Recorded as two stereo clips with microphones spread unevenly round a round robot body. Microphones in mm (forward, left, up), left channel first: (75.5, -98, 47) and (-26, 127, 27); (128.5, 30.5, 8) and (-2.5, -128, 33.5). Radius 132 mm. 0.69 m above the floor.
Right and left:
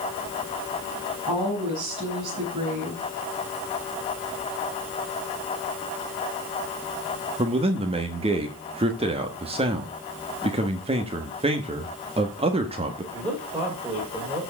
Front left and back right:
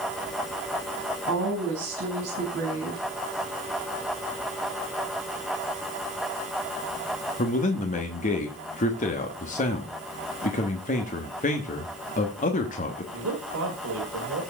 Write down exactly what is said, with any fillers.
always stirs the grave. From within the main gate drifted out the sound, becoming fainter and fainter, of other trumpets.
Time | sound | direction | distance
1.2 | a woman speaking | 175° right | 5.5 m
7.4 | a man speaking | 65° left | 1.2 m
13.1 | a man speaking | 170° right | 2.5 m